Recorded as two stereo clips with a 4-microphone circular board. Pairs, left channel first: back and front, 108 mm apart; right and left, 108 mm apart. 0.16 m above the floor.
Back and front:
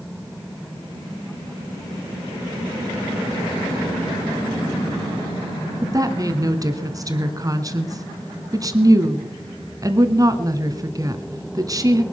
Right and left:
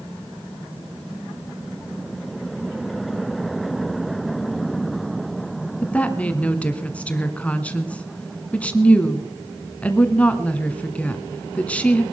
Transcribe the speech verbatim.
But that made no difference to her conscience, which knew and would not let her forget that she had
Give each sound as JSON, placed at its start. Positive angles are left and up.
{"t": 5.8, "sound": "a woman speaking", "azimuth_deg": -20, "distance_m": 1.7}